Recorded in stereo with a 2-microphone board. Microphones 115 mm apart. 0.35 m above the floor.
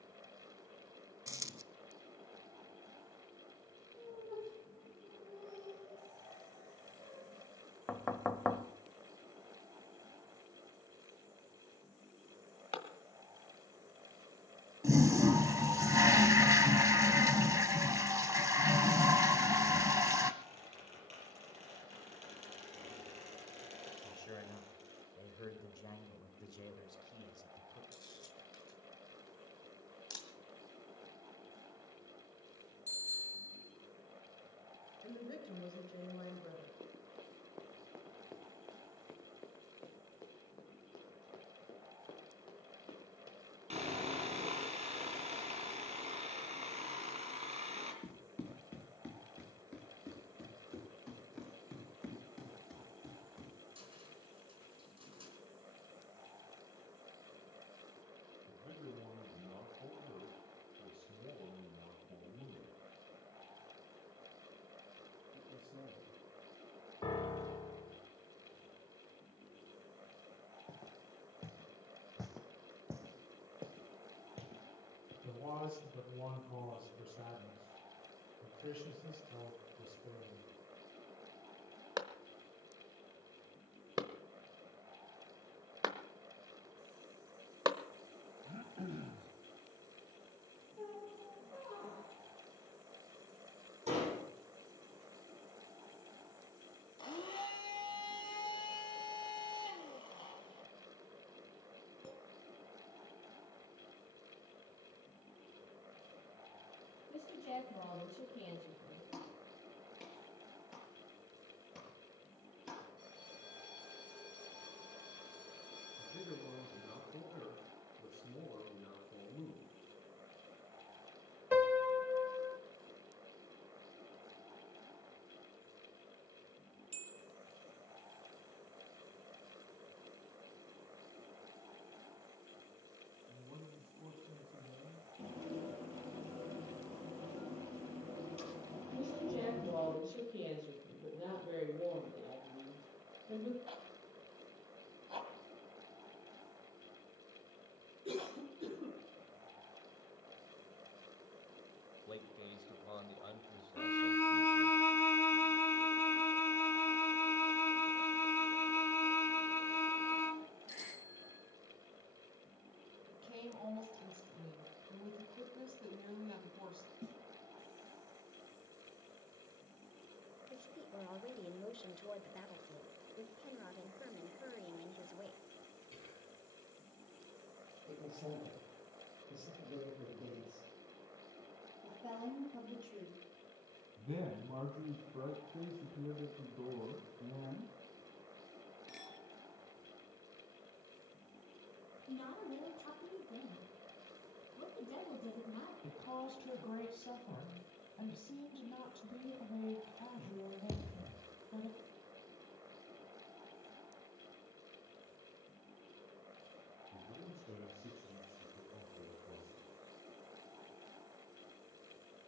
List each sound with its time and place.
1.3 s a dropped coin: 25° right (ahead or behind), 0.6 m
3.9 s laughter: 35° right (ahead or behind), 8 m
7.9 s knocking: 10° left (ahead or behind), 0.9 m
12.7 s a clap: 55° left (ahead or behind), 1.5 m
14.8 s a toilet flushing: 25° right (ahead or behind), 0.9 m
20.4 s a squeak: 60° right (ahead or behind), 5.5 m
24.0 s a man speaking: 35° left (ahead or behind), 1.6 m
27.9 s a camera shutter: 35° left (ahead or behind), 2.5 m
32.9 s a bicycle bell: 80° left, 4.5 m
35.0 s a woman speaking: 40° left (ahead or behind), 5 m
36.8 s running footsteps: 45° right (ahead or behind), 2 m; by 43.4 s 45° left (ahead or behind), 5 m
43.7 s sawing: 70° right (ahead or behind), 2.5 m
48.0 s running footsteps: 25° left (ahead or behind), 2.5 m; by 53.5 s centre (ahead or behind), 7 m
53.8 s a cupboard door: 45° right (ahead or behind), 4.5 m
58.5 s a man speaking: 50° right (ahead or behind), 2.5 m
65.3 s a man speaking: 45° right (ahead or behind), 2.5 m
67.0 s a piano: 40° left (ahead or behind), 1.2 m
70.7 s footsteps: 40° left (ahead or behind), 1.3 m; by 75.1 s 65° right (ahead or behind), 1.6 m
75.2 s a man speaking: 45° right (ahead or behind), 7.5 m
82.0 s a clap: 35° right (ahead or behind), 1.0 m
88.5 s throat clearing: 55° right (ahead or behind), 1.2 m
90.8 s a squeak: 20° right (ahead or behind), 6.5 m
93.9 s a door slam: 65° right (ahead or behind), 9 m
97.0 s a blender: 40° left (ahead or behind), 2 m
102.0 s a clink: 10° left (ahead or behind), 2 m
107.1 s a woman speaking: 65° left (ahead or behind), 3 m
109.1 s a clap: 5° right (ahead or behind), 6.5 m
113.0 s a bell: 35° right (ahead or behind), 8 m
116.0 s a man speaking: 20° left (ahead or behind), 4.5 m
121.5 s a piano: 15° right (ahead or behind), 0.6 m
126.9 s a bell: 65° right (ahead or behind), 1.7 m
133.3 s a man speaking: 55° right (ahead or behind), 2.5 m
135.2 s dishes clattering: 55° right (ahead or behind), 6 m
138.9 s a woman speaking: 35° right (ahead or behind), 7.5 m
143.7 s a zipper: 50° right (ahead or behind), 2.5 m
148.1 s a cough: 50° right (ahead or behind), 5.5 m
152.1 s a man speaking: 35° left (ahead or behind), 1.4 m
153.8 s a violin: 20° left (ahead or behind), 0.9 m
160.7 s a bicycle bell: 65° right (ahead or behind), 8.5 m
163.1 s a woman speaking: 45° right (ahead or behind), 2.5 m
167.0 s a snare drum: 70° right (ahead or behind), 1.1 m
170.5 s a woman speaking: 5° left (ahead or behind), 1.2 m
175.9 s whispering: 50° right (ahead or behind), 4 m
177.9 s a man speaking: 40° right (ahead or behind), 9.5 m
181.8 s a woman speaking: 40° right (ahead or behind), 9 m
184.0 s a man speaking: 60° right (ahead or behind), 2.5 m
188.9 s a clink: 5° right (ahead or behind), 3.5 m
192.1 s a woman speaking: 50° left (ahead or behind), 3 m
195.8 s a woman speaking: 50° left (ahead or behind), 2 m
200.7 s a thud: 25° right (ahead or behind), 2 m
206.9 s a man speaking: 60° right (ahead or behind), 6.5 m